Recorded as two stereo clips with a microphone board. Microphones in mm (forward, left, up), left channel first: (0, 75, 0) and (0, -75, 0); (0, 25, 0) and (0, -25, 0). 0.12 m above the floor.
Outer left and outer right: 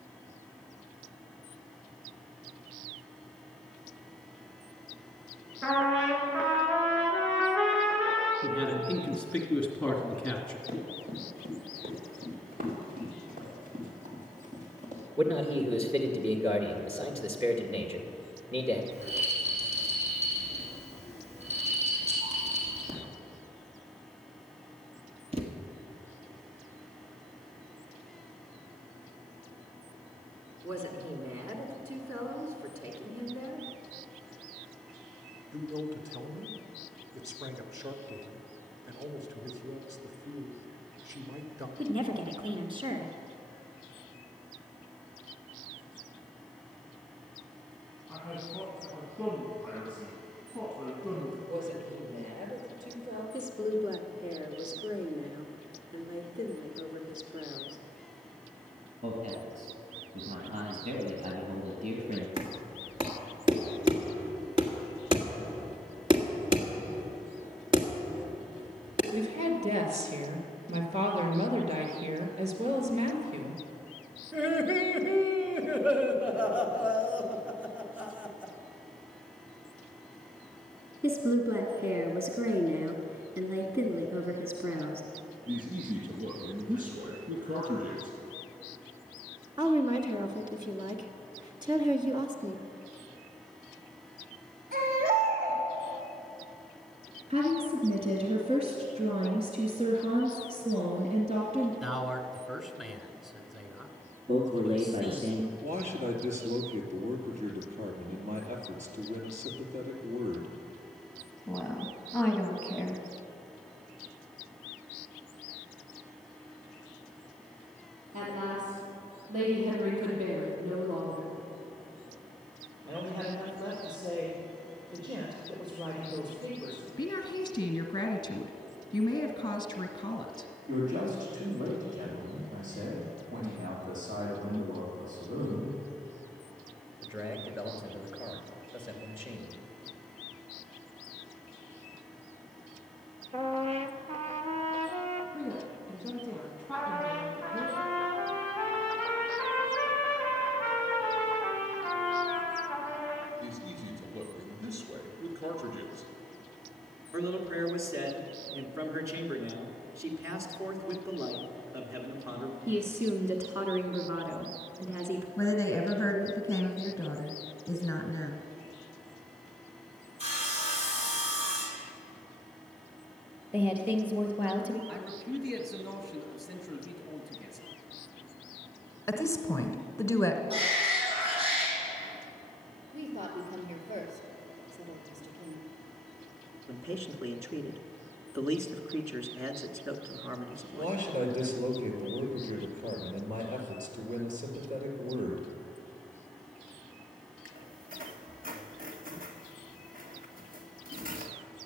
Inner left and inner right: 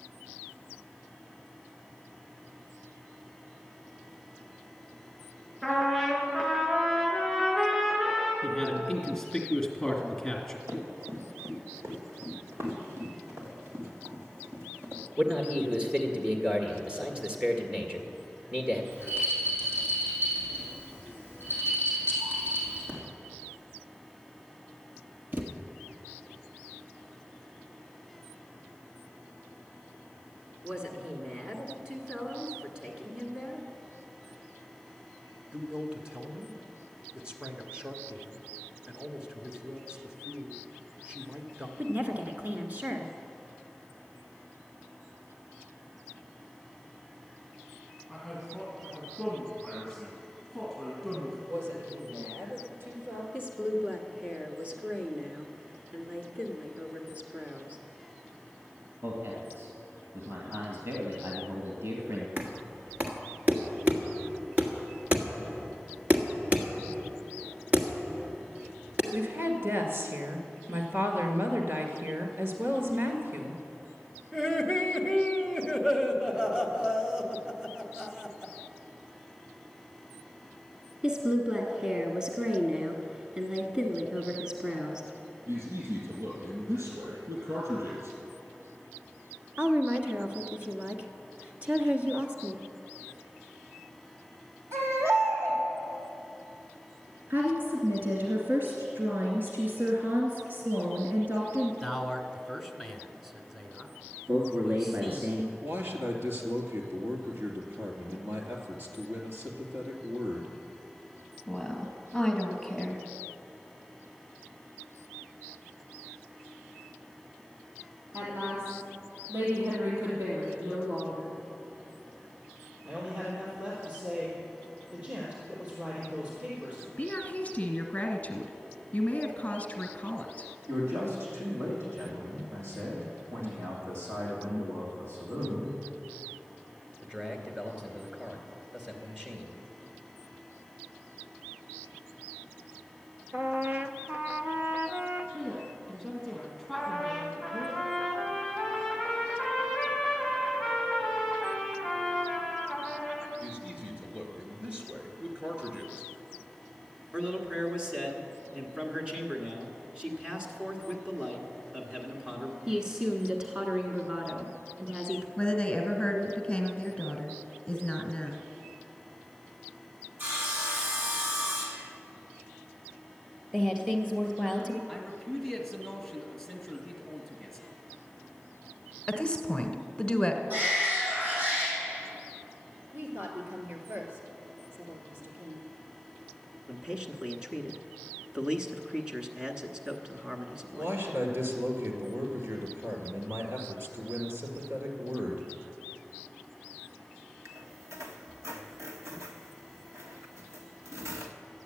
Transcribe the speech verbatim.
He had an inconspicuous part in the capture. Would not he who is fitted to be a guardian, assigned to the spirit of nature, need to... Wasn't he mad at the two fellows for taking him there? Too ill to tell him? It sprang up sharply, and almost to his lips the fear she might die. We'd never get it clean, I'm sure. I had thought I had done with piracy. Thought I had done with it. Wasn't he mad at the two fellows? His blue-black hair was gray now, and lay thinly over his brows. Oh, heavens. With my eyes very, I will be afraid. We've had deaths here. My father and mother died here, as well as Matthew. His blue-black hair was gray now, and lay thinly over his brows. He's easy to look in this way with cartridges. I'll remind her of it if you like. Tell her you asked me. Having submitted her first drawings to Sir Hans Sloane and Doctor Thou art the first man, said Zaynab. Both were laid by the same. Why should I dislocate the work of your department in my efforts to win a sympathetic word? Well, I don't care. At last, Lady Henry could bear it no longer. I only had enough left to say, the gent that was writing those papers. Be not hasty in your gratitude. You may have cause to recall it. You're just too late, gentlemen, I said, pointing out the side window of the saloon. The drag develops into the car, a simple machine. Cartridges. Her little prayer was said, and from her chamber now, she passed forth with the light of heaven upon her. He assumed a tottering bravado, and as he... Whether they ever heard what became of their daughter is not known. They had things worthwhile to... I repudiate the notion of a central bit altogether. At this point, the duet... We thought we'd come here first. When patiently entreated, the least of creatures adds its note to the harmonies of life. Why should I dislocate the work of your department in my efforts to win a sympathetic word?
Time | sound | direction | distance
5.6 | a trumpet | 10° right (ahead or behind) | 5 m
8.4 | a man speaking | 5° left (ahead or behind) | 1.8 m
10.7 | running footsteps | 90° right | 5.5 m
15.2 | a man speaking | 20° right (ahead or behind) | 1.9 m
18.9 | a rattle | 45° right (ahead or behind) | 4.5 m
25.3 | a thud | 40° right (ahead or behind) | 1.6 m
30.6 | a woman speaking | 15° right (ahead or behind) | 1.8 m
35.5 | a man speaking | 25° right (ahead or behind) | 1.4 m
41.8 | a woman speaking | 35° right (ahead or behind) | 1.3 m
48.1 | a man speaking | 10° right (ahead or behind) | 4 m
51.5 | a woman speaking | 60° right (ahead or behind) | 3.5 m
53.3 | a woman speaking | 30° right (ahead or behind) | 1.8 m
59.0 | a man speaking | 55° right (ahead or behind) | 2.5 m
62.4 | knocking | 35° right (ahead or behind) | 1.5 m
69.1 | a woman speaking | 50° right (ahead or behind) | 1.6 m
74.3 | laughter | 10° right (ahead or behind) | 1.8 m
81.0 | a woman speaking | 20° right (ahead or behind) | 1.4 m
85.5 | a man speaking | 65° right (ahead or behind) | 3.5 m
89.6 | a woman speaking | 30° right (ahead or behind) | 1.5 m
94.7 | a baby crying | 75° right (ahead or behind) | 3.5 m
97.3 | a woman speaking | 45° right (ahead or behind) | 2.5 m
101.8 | a man speaking | centre (ahead or behind) | 1.1 m
104.3 | a man speaking | 40° right (ahead or behind) | 1.6 m
105.6 | a man speaking | 50° right (ahead or behind) | 2 m
111.5 | a woman speaking | 5° right (ahead or behind) | 2.5 m
118.1 | a woman speaking | 55° right (ahead or behind) | 3.5 m
122.8 | a man speaking | 30° right (ahead or behind) | 3 m
127.0 | a woman speaking | 30° left (ahead or behind) | 1.3 m
130.7 | a man speaking | 60° right (ahead or behind) | 5.5 m
137.0 | a man speaking | 15° right (ahead or behind) | 2 m
143.3 | a trumpet | 45° right (ahead or behind) | 0.9 m
145.3 | a woman speaking | 10° right (ahead or behind) | 4 m
146.7 | a trumpet | 15° right (ahead or behind) | 4 m
153.4 | a man speaking | 20° right (ahead or behind) | 2 m
157.1 | a man speaking | 20° right (ahead or behind) | 1.9 m
162.7 | a woman speaking | 15° right (ahead or behind) | 1.3 m
165.4 | a woman speaking | 20° left (ahead or behind) | 1.4 m
170.2 | sawing | 45° right (ahead or behind) | 2 m
173.5 | a woman speaking | 10° right (ahead or behind) | 2 m
174.9 | a man speaking | centre (ahead or behind) | 2 m
179.1 | a woman speaking | 20° left (ahead or behind) | 1.1 m
180.5 | a shout | 40° right (ahead or behind) | 6 m
182.9 | a woman speaking | 50° right (ahead or behind) | 1.9 m
186.7 | a man speaking | 20° right (ahead or behind) | 1.1 m
190.8 | a man speaking | 55° right (ahead or behind) | 2 m
197.4 | a squeak | 75° right (ahead or behind) | 2 m